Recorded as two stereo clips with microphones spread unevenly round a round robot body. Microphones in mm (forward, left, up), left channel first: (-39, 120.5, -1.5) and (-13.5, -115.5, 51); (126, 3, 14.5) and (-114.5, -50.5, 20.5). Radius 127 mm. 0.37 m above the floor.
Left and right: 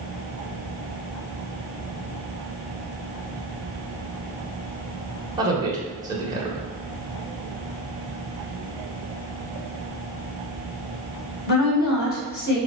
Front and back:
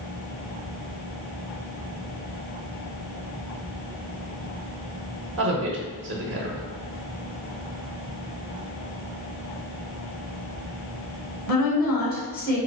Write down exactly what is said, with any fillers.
Have a good day. Sabi gano'n. But I'm not sick.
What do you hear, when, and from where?
5.4 s a man speaking: 165° right, 1.1 m
11.5 s a woman speaking: 60° left, 1.9 m